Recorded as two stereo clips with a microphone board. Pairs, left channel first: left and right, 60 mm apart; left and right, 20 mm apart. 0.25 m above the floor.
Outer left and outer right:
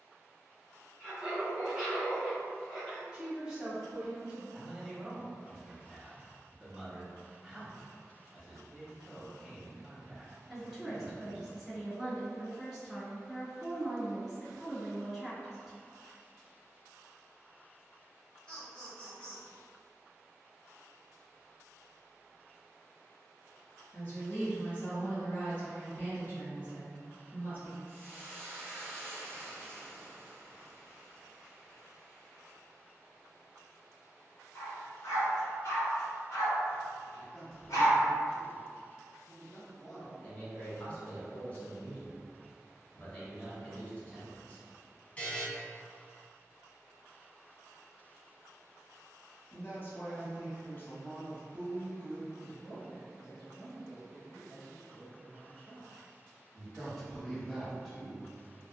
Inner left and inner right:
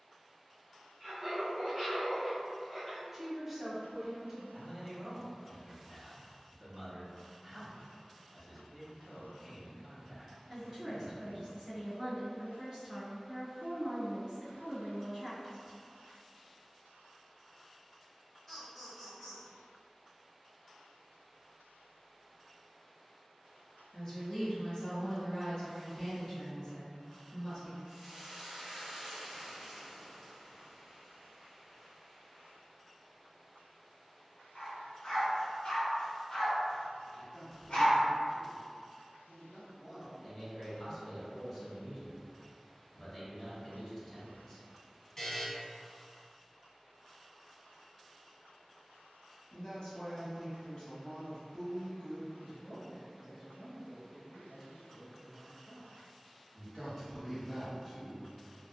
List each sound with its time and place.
1.0 s laughter: 15° right (ahead or behind), 1.5 m; by 3.0 s centre (ahead or behind), 1.4 m
3.1 s a woman speaking: 15° right (ahead or behind), 1.1 m
4.5 s a man speaking: 10° right (ahead or behind), 0.9 m
10.5 s a woman speaking: centre (ahead or behind), 1.8 m
18.5 s laughter: 15° left (ahead or behind), 1.1 m
23.9 s a woman speaking: 35° left (ahead or behind), 1.5 m
27.9 s frying: 30° right (ahead or behind), 1.9 m
34.5 s a dog barking: 65° left (ahead or behind), 1.2 m
37.1 s a man speaking: 10° left (ahead or behind), 1.8 m
40.2 s a man speaking: 25° left (ahead or behind), 1.0 m
45.2 s a buzzer: 25° left (ahead or behind), 0.6 m
49.5 s a woman speaking: 40° left (ahead or behind), 1.2 m
52.4 s a man speaking: 5° left (ahead or behind), 1.7 m
56.5 s a man speaking: 5° left (ahead or behind), 1.1 m